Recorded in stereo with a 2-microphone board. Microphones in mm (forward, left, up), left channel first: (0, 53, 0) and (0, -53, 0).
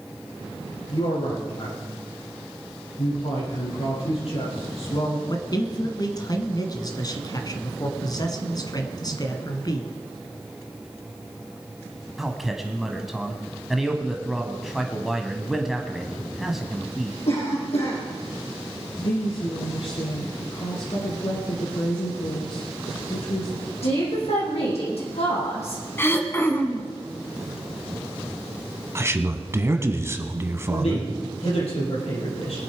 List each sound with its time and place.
0.9 s a man speaking: 70° left (ahead or behind), 6.5 m
5.3 s a man speaking: 40° left (ahead or behind), 1.5 m
12.2 s a man speaking: centre (ahead or behind), 1.1 m
17.3 s a cough: 75° left (ahead or behind), 5.5 m
19.0 s a woman speaking: 55° left (ahead or behind), 2 m
23.8 s a woman speaking: 70° left (ahead or behind), 7 m
26.0 s throat clearing: 20° left (ahead or behind), 1.5 m
28.9 s a man speaking: 25° right (ahead or behind), 1.2 m
30.7 s a man speaking: 75° left (ahead or behind), 6.5 m